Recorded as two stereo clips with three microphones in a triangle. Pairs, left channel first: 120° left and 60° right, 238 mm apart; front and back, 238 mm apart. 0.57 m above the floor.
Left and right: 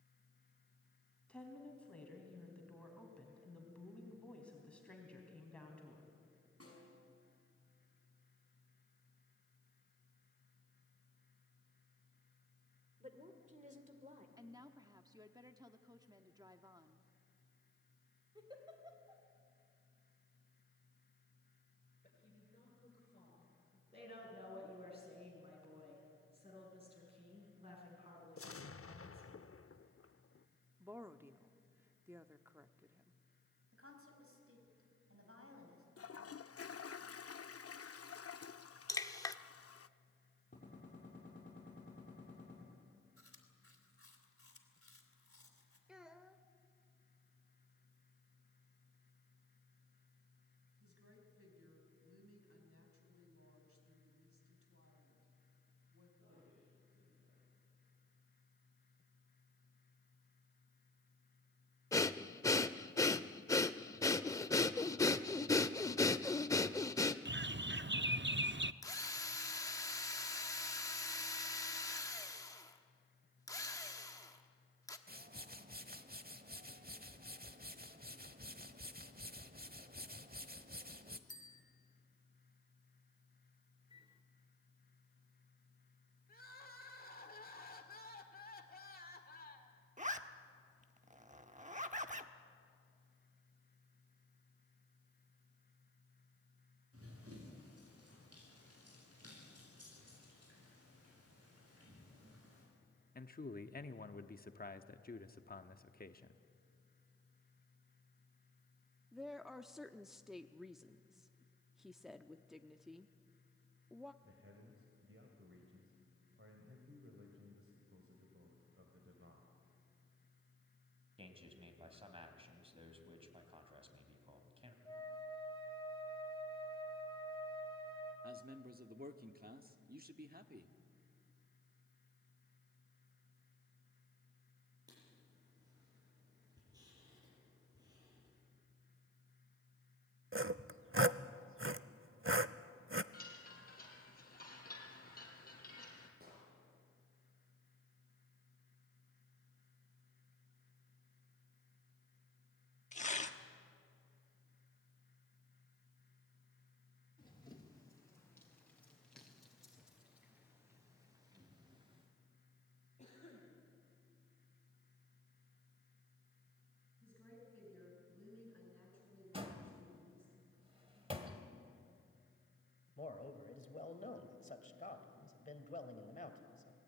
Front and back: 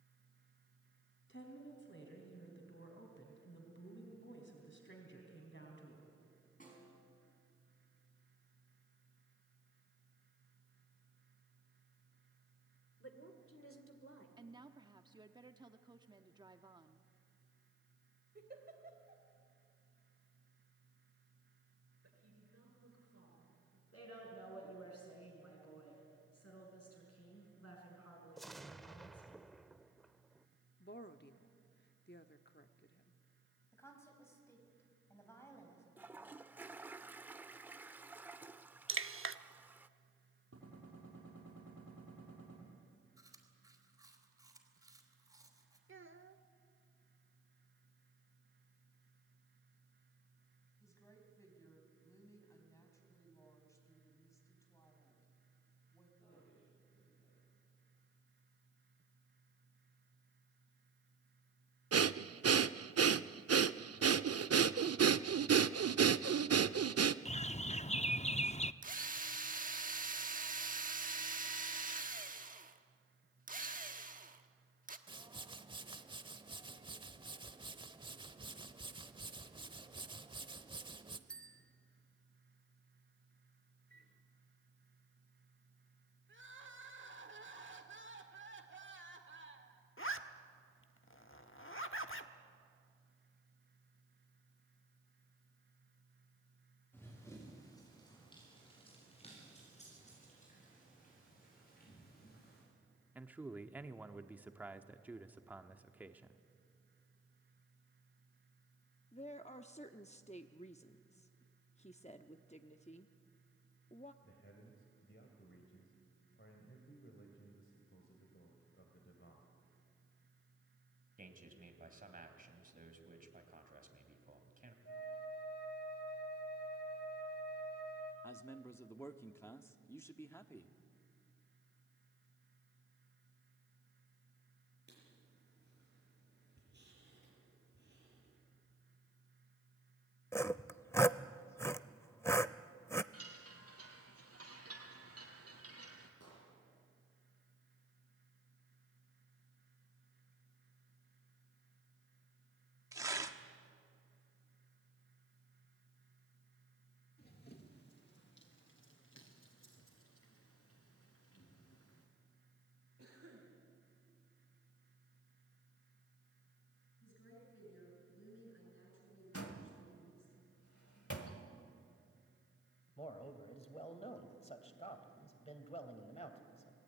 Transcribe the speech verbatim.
Ten minutes later, he heard the door open, and the booming voice of the stranger came down to him. But Warburton isn't a blind. And now perhaps you had better tell the coachman to drive on. But he did not look far. They don't know what you are saying, my boy, said old Mister King, laughing heartily. Borodino, the other corrected him. The concert was stupid, and the violinist. His great figure, looming unnaturally large through the misty twilight, went up. And truly, anyone would be surprised at Judas upon this occasion. There are certain state reasons, he said with dignity. What the heavens, the upper reaches, are in every religion the sequels of the book of the divine. Changes made by some actions, those which by contrast may be called counter. As members of the working class, you should be happy. Moreover, it is well known that such goblins have been dwelling in the mountains,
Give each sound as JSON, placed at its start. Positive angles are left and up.
{"t": 1.3, "sound": "a woman speaking", "azimuth_deg": 35, "distance_m": 3.5}
{"t": 6.6, "sound": "a snare drum", "azimuth_deg": -55, "distance_m": 6.0}
{"t": 13.0, "sound": "a woman speaking", "azimuth_deg": -5, "distance_m": 2.0}
{"t": 14.4, "sound": "a woman speaking", "azimuth_deg": -120, "distance_m": 0.9}
{"t": 18.4, "sound": "a giggle", "azimuth_deg": -130, "distance_m": 2.5}
{"t": 22.0, "sound": "a woman speaking", "azimuth_deg": 180, "distance_m": 9.5}
{"t": 23.9, "sound": "a woman speaking", "azimuth_deg": 5, "distance_m": 5.0}
{"t": 28.4, "sound": "an explosion", "azimuth_deg": 90, "distance_m": 0.7}
{"t": 30.8, "sound": "a woman speaking", "azimuth_deg": 20, "distance_m": 0.9}
{"t": 33.7, "sound": "a woman speaking", "azimuth_deg": -80, "distance_m": 4.5}
{"t": 36.0, "sound": "a toilet flushing", "azimuth_deg": 100, "distance_m": 0.5}
{"t": 38.9, "sound": "dripping", "azimuth_deg": -170, "distance_m": 0.8}
{"t": 40.5, "sound": "a gunshot", "azimuth_deg": 175, "distance_m": 6.5}
{"t": 43.2, "sound": "chewing", "azimuth_deg": 105, "distance_m": 3.0}
{"t": 45.9, "sound": "a child speaking", "azimuth_deg": -145, "distance_m": 1.1}
{"t": 50.8, "sound": "a woman speaking", "azimuth_deg": -75, "distance_m": 4.0}
{"t": 56.2, "sound": "a man speaking", "azimuth_deg": -40, "distance_m": 9.0}
{"t": 61.9, "sound": "breathing", "azimuth_deg": -165, "distance_m": 0.5}
{"t": 67.2, "sound": "a bird", "azimuth_deg": -55, "distance_m": 0.5}
{"t": 68.8, "sound": "a drill", "azimuth_deg": -175, "distance_m": 1.1}
{"t": 75.1, "sound": "a whoosh", "azimuth_deg": -110, "distance_m": 1.0}
{"t": 81.3, "sound": "a bell", "azimuth_deg": 85, "distance_m": 1.5}
{"t": 83.9, "sound": "a microwave", "azimuth_deg": 10, "distance_m": 1.8}
{"t": 86.3, "sound": "crying", "azimuth_deg": 160, "distance_m": 1.8}
{"t": 90.0, "sound": "a zipper", "azimuth_deg": -5, "distance_m": 1.0}
{"t": 96.9, "sound": "running footsteps", "azimuth_deg": -80, "distance_m": 8.0}
{"t": 103.2, "sound": "a man speaking", "azimuth_deg": 100, "distance_m": 0.9}
{"t": 109.1, "sound": "a woman speaking", "azimuth_deg": 25, "distance_m": 0.7}
{"t": 114.2, "sound": "a man speaking", "azimuth_deg": -35, "distance_m": 2.5}
{"t": 121.2, "sound": "a man speaking", "azimuth_deg": -125, "distance_m": 3.0}
{"t": 124.8, "sound": "a flute", "azimuth_deg": 45, "distance_m": 5.5}
{"t": 128.2, "sound": "a man speaking", "azimuth_deg": -75, "distance_m": 1.1}
{"t": 134.9, "sound": "writing", "azimuth_deg": -135, "distance_m": 8.0}
{"t": 140.3, "sound": "sawing", "azimuth_deg": -80, "distance_m": 0.5}
{"t": 143.1, "sound": "a chime", "azimuth_deg": 170, "distance_m": 3.0}
{"t": 146.2, "sound": "an explosion", "azimuth_deg": -10, "distance_m": 6.5}
{"t": 152.9, "sound": "tearing paper", "azimuth_deg": 120, "distance_m": 1.0}
{"t": 157.2, "sound": "running footsteps", "azimuth_deg": 50, "distance_m": 4.0}
{"t": 163.0, "sound": "a cough", "azimuth_deg": 180, "distance_m": 3.5}
{"t": 167.0, "sound": "a woman speaking", "azimuth_deg": 35, "distance_m": 7.5}
{"t": 169.3, "sound": "a door slam", "azimuth_deg": 5, "distance_m": 2.0}
{"t": 173.0, "sound": "a man speaking", "azimuth_deg": 60, "distance_m": 2.0}